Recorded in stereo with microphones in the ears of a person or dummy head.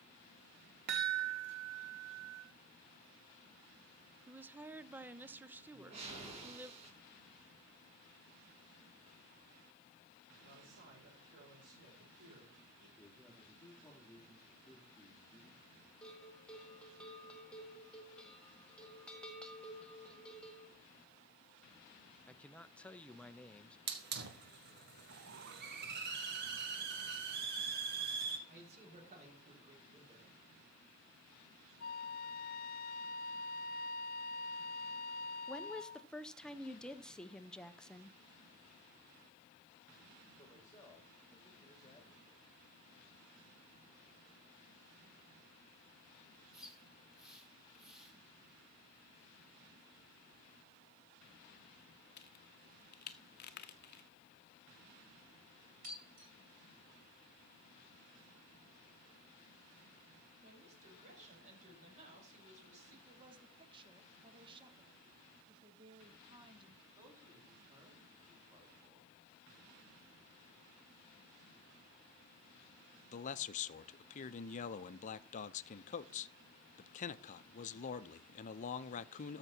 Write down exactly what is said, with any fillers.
He was hired by a Mister Stewart. He lived... On the side of Carolyn Smith appeared. I cannot tell you my names. I had seen her coming through the window. When was the first time you did see him, Jackson? For myself, I think it was that. When Mister Gresham entered the house, he was received. It was the picture of a shepherd. Very kind and elderly her. The lesser sort appeared in yellow and black dogskin coats, but Kennicott was lordly in a long raccoon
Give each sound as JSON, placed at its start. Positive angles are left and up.
{"t": 0.9, "sound": "a chime", "side_deg": -50, "distance_m": 1.4}
{"t": 4.3, "sound": "a woman speaking", "side_deg": -10, "distance_m": 0.7}
{"t": 5.7, "sound": "a whoosh", "side_deg": -35, "distance_m": 5.5}
{"t": 10.4, "sound": "a man speaking", "side_deg": -50, "distance_m": 5.5}
{"t": 13.0, "sound": "a man speaking", "side_deg": 15, "distance_m": 3.5}
{"t": 16.0, "sound": "a bell", "side_deg": 5, "distance_m": 1.3}
{"t": 22.3, "sound": "a man speaking", "side_deg": 5, "distance_m": 0.6}
{"t": 23.9, "sound": "a hiss", "side_deg": -55, "distance_m": 1.4}
{"t": 28.5, "sound": "a man speaking", "side_deg": -35, "distance_m": 6.0}
{"t": 31.8, "sound": "a flute", "side_deg": 50, "distance_m": 1.1}
{"t": 35.5, "sound": "a woman speaking", "side_deg": 5, "distance_m": 0.7}
{"t": 40.4, "sound": "a man speaking", "side_deg": 15, "distance_m": 2.0}
{"t": 46.5, "sound": "a splash", "side_deg": -5, "distance_m": 2.0}
{"t": 52.2, "sound": "a crack", "side_deg": 55, "distance_m": 0.8}
{"t": 55.8, "sound": "breaking glass", "side_deg": -40, "distance_m": 2.0}
{"t": 60.4, "sound": "a woman speaking", "side_deg": -40, "distance_m": 5.5}
{"t": 63.1, "sound": "a woman speaking", "side_deg": -25, "distance_m": 1.6}
{"t": 67.0, "sound": "a man speaking", "side_deg": -10, "distance_m": 4.0}
{"t": 73.1, "sound": "a man speaking", "side_deg": 40, "distance_m": 0.7}